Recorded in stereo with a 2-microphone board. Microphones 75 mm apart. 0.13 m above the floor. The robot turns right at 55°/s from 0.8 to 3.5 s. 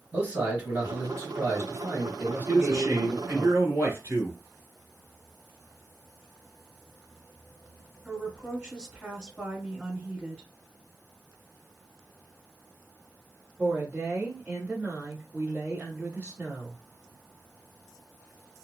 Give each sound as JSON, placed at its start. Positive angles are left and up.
{"t": 0.1, "sound": "a man speaking", "azimuth_deg": -130, "distance_m": 2.0}
{"t": 2.5, "sound": "a man speaking", "azimuth_deg": -105, "distance_m": 1.5}
{"t": 8.1, "sound": "a woman speaking", "side_deg": -15, "distance_m": 1.6}
{"t": 13.6, "sound": "a woman speaking", "side_deg": -20, "distance_m": 1.3}